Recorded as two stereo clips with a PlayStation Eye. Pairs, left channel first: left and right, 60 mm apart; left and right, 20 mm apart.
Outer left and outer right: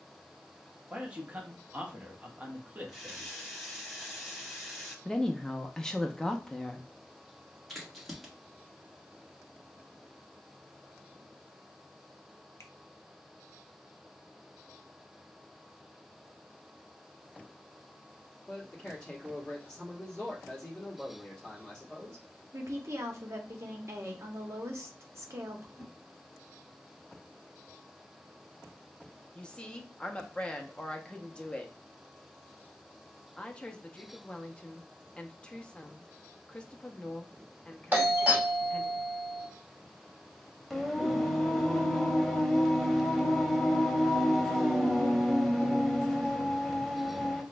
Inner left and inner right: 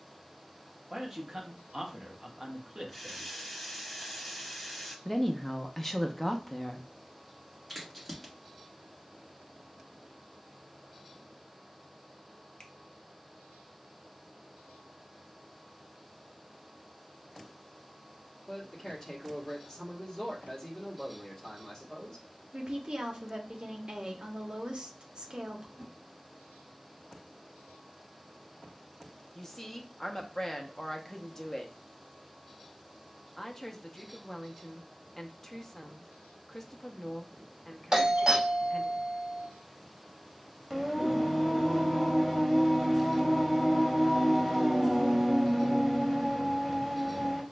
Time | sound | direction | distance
0.9 | a man speaking | 25° right (ahead or behind) | 1.1 m
2.9 | a running tap | 5° right (ahead or behind) | 1.5 m
5.0 | a woman speaking | 10° left (ahead or behind) | 0.5 m
7.7 | a crack | centre (ahead or behind) | 1.4 m
12.6 | a finger snap | 50° left (ahead or behind) | 0.6 m
18.5 | a man speaking | 15° left (ahead or behind) | 1.1 m
22.5 | a woman speaking | 55° right (ahead or behind) | 0.9 m
25.8 | a whoosh | 5° right (ahead or behind) | 2 m
29.4 | a woman speaking | 15° left (ahead or behind) | 0.6 m
33.4 | a woman speaking | 15° left (ahead or behind) | 0.6 m
37.9 | a doorbell | 30° right (ahead or behind) | 1.3 m
40.7 | singing | 5° left (ahead or behind) | 0.8 m